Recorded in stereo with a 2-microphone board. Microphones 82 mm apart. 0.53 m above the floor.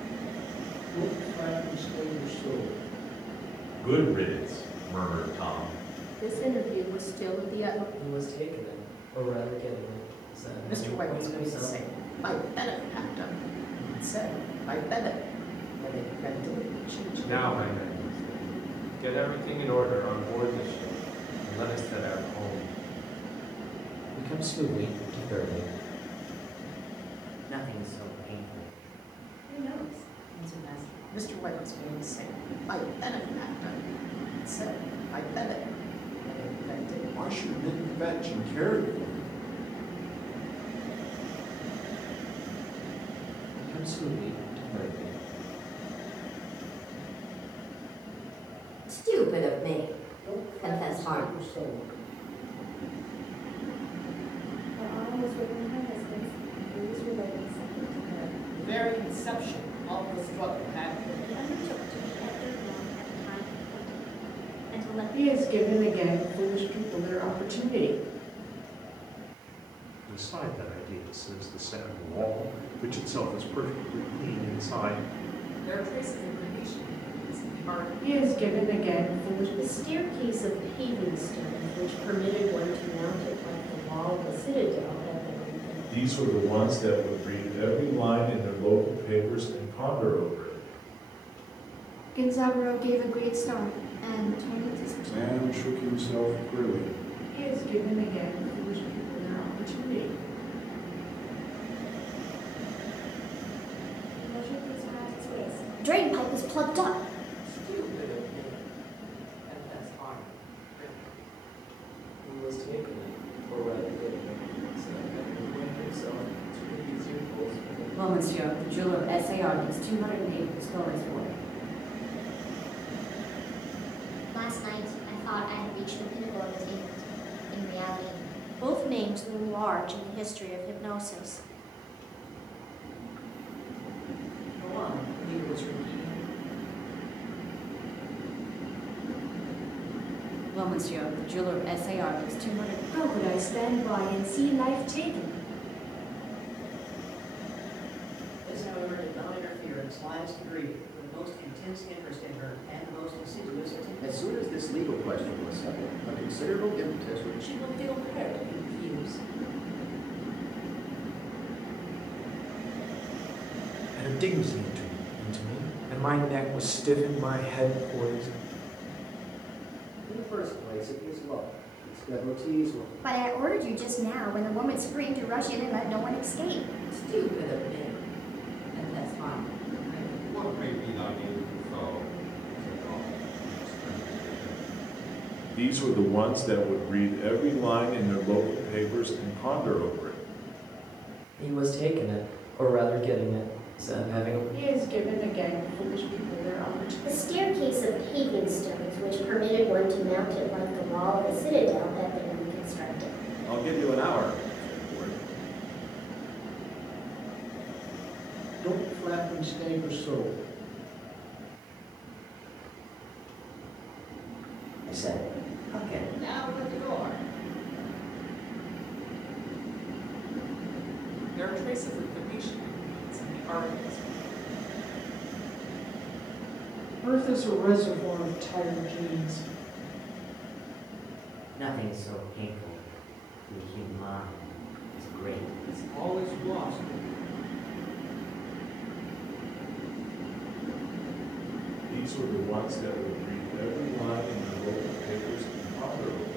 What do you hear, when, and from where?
0.9 s a man speaking: 50° left (ahead or behind), 1.7 m
3.8 s a man speaking: 35° left (ahead or behind), 1.5 m
6.1 s a woman speaking: 30° left (ahead or behind), 0.8 m
8.0 s a man speaking: 50° left (ahead or behind), 2 m
10.7 s a man speaking: 20° left (ahead or behind), 0.8 m
17.2 s a man speaking: 50° left (ahead or behind), 0.9 m
24.2 s a man speaking: 10° right (ahead or behind), 0.7 m
27.5 s a man speaking: 30° left (ahead or behind), 0.7 m
29.5 s a woman speaking: centre (ahead or behind), 1.8 m
31.1 s a man speaking: 30° left (ahead or behind), 0.8 m
37.1 s a man speaking: 10° left (ahead or behind), 1.0 m
43.6 s a man speaking: 15° right (ahead or behind), 0.8 m
48.9 s a woman speaking: 40° left (ahead or behind), 1.6 m
50.2 s a man speaking: 10° right (ahead or behind), 2 m
54.8 s a woman speaking: 50° right (ahead or behind), 1.6 m
58.6 s a man speaking: 25° left (ahead or behind), 1.2 m
61.2 s a woman speaking: 45° left (ahead or behind), 1.7 m
65.1 s a woman speaking: 30° right (ahead or behind), 1.0 m
70.0 s a man speaking: 20° right (ahead or behind), 0.6 m
75.7 s a woman speaking: 40° left (ahead or behind), 1.7 m
78.0 s a woman speaking: 20° right (ahead or behind), 1.5 m
79.6 s a woman speaking: 15° right (ahead or behind), 1.6 m
85.9 s a man speaking: 50° left (ahead or behind), 2.0 m
92.2 s a woman speaking: 35° left (ahead or behind), 0.8 m
95.0 s a man speaking: 5° right (ahead or behind), 1.0 m
97.3 s a woman speaking: 35° left (ahead or behind), 2 m
104.2 s a woman speaking: 65° right (ahead or behind), 1.6 m
105.8 s a woman speaking: 15° right (ahead or behind), 0.6 m
107.5 s a woman speaking: 65° left (ahead or behind), 2.0 m
112.2 s a man speaking: 40° right (ahead or behind), 1.6 m
118.0 s a woman speaking: 25° right (ahead or behind), 1.1 m
124.3 s a woman speaking: 50° left (ahead or behind), 1.2 m
128.6 s a woman speaking: 5° right (ahead or behind), 0.7 m
134.6 s a man speaking: 65° left (ahead or behind), 1.8 m
140.5 s a woman speaking: 5° right (ahead or behind), 0.7 m
142.9 s a woman speaking: 25° left (ahead or behind), 1.1 m
148.4 s a man speaking: 10° right (ahead or behind), 1.8 m
154.0 s a man speaking: 15° right (ahead or behind), 0.6 m
157.4 s a woman speaking: 5° right (ahead or behind), 1.3 m
164.0 s a man speaking: 10° right (ahead or behind), 0.7 m
170.1 s a man speaking: 35° left (ahead or behind), 0.9 m
173.0 s a woman speaking: 25° right (ahead or behind), 0.7 m
176.9 s a woman speaking: 15° right (ahead or behind), 2.5 m
180.2 s a man speaking: 5° right (ahead or behind), 2 m
185.6 s a man speaking: 20° left (ahead or behind), 0.6 m
191.4 s a man speaking: 15° right (ahead or behind), 1.0 m
194.5 s a woman speaking: 10° right (ahead or behind), 2.5 m
197.1 s a woman speaking: 20° right (ahead or behind), 1.7 m
203.5 s a man speaking: 25° left (ahead or behind), 0.7 m
208.6 s a man speaking: 15° right (ahead or behind), 1.0 m
214.9 s a man speaking: 10° right (ahead or behind), 1.3 m
216.2 s a man speaking: 70° left (ahead or behind), 1.9 m
221.4 s a woman speaking: 10° right (ahead or behind), 1.1 m
227.0 s a woman speaking: 10° left (ahead or behind), 1.2 m
231.6 s a man speaking: 40° left (ahead or behind), 1.0 m
235.9 s a man speaking: 20° left (ahead or behind), 1.3 m
241.9 s a man speaking: 35° left (ahead or behind), 1.5 m